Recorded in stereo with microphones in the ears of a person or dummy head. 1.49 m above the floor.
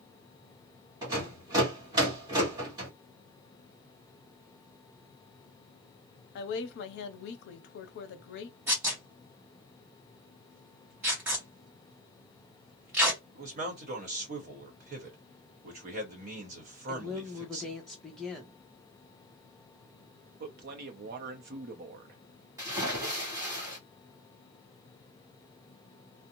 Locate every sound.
1.0 s a rattle: 20° right (ahead or behind), 1.2 m
6.3 s a woman speaking: 65° left (ahead or behind), 0.5 m
8.7 s tearing paper: 10° right (ahead or behind), 0.5 m
13.3 s a man speaking: 50° right (ahead or behind), 1.0 m
16.9 s a woman speaking: 5° left (ahead or behind), 0.7 m
20.4 s a man speaking: 50° right (ahead or behind), 0.6 m
22.6 s a splash: 15° right (ahead or behind), 1.2 m